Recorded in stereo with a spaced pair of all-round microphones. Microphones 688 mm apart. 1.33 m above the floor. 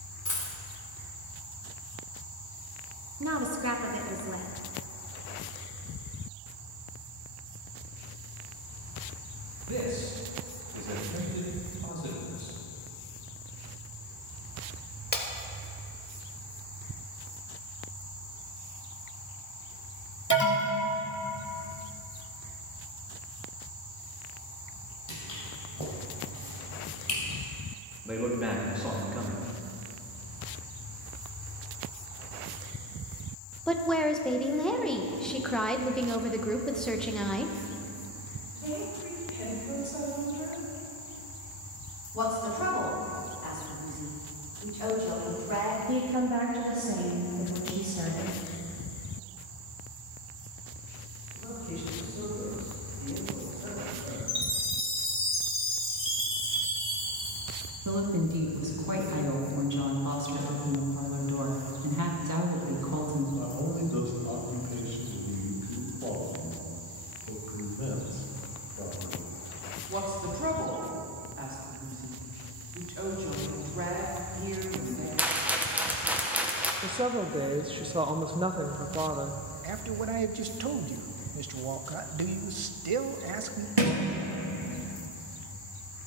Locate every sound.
0.2 s a dropped coin: 25° left (ahead or behind), 1.2 m
3.2 s a woman speaking: 20° right (ahead or behind), 0.9 m
9.6 s a man speaking: 45° right (ahead or behind), 1.8 m
15.1 s breaking glass: 15° left (ahead or behind), 1.0 m
20.3 s an alarm: 25° left (ahead or behind), 2.0 m
25.1 s footsteps: 50° left (ahead or behind), 3 m; by 27.4 s 55° left (ahead or behind), 2 m
28.1 s a man speaking: centre (ahead or behind), 1.9 m
33.7 s a woman speaking: centre (ahead or behind), 0.9 m
38.5 s a woman speaking: 90° left, 3.5 m
42.1 s a woman speaking: 80° left, 3.5 m
45.9 s a woman speaking: 40° right (ahead or behind), 1.2 m
51.3 s a man speaking: 60° left (ahead or behind), 4.5 m
54.3 s a chime: 10° left (ahead or behind), 2.5 m
57.9 s a woman speaking: 25° right (ahead or behind), 1.6 m
63.4 s a man speaking: 50° left (ahead or behind), 1.8 m
69.9 s a woman speaking: 20° right (ahead or behind), 2.5 m
75.2 s a rattle: centre (ahead or behind), 1.0 m
76.8 s a woman speaking: 10° right (ahead or behind), 0.6 m
79.6 s a man speaking: 50° right (ahead or behind), 0.5 m
83.8 s a thud: 55° right (ahead or behind), 2.5 m